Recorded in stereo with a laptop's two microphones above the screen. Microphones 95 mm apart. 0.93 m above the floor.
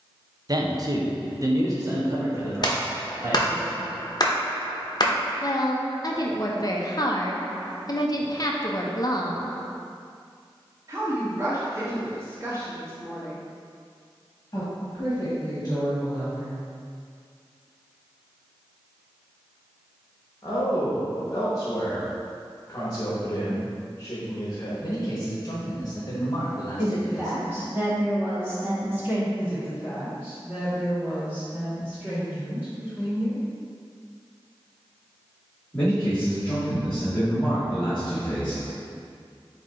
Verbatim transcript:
Then, too, the news is uncovered for the press by a system. Well, I didn't work very hard, and I didn't have to work long. How you rushed into the discussion this morning. How perfectly adorable of her. Oh, elsewhere, Conseil put in, shaking his head. Many cases of drunkenness have been remarked the last Is it few the days. fact that there was an estrangement? Is it the fact that there was an estrangement between you? Many cases of drunkenness have been remarked the last two days.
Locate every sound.
0.5 s a man speaking: 40° right (ahead or behind), 0.5 m; by 3.6 s 30° right (ahead or behind), 2.5 m
2.6 s a clap: 45° left (ahead or behind), 0.8 m
5.4 s a woman speaking: 40° left (ahead or behind), 0.5 m
10.9 s a woman speaking: 35° right (ahead or behind), 1.9 m
14.5 s a woman speaking: 45° left (ahead or behind), 1.4 m
20.4 s a man speaking: 40° left (ahead or behind), 1.0 m
24.8 s a man speaking: 40° left (ahead or behind), 1.0 m
26.8 s a woman speaking: 25° right (ahead or behind), 1.9 m
29.4 s a woman speaking: 20° right (ahead or behind), 1.8 m
35.7 s a man speaking: 15° left (ahead or behind), 1.7 m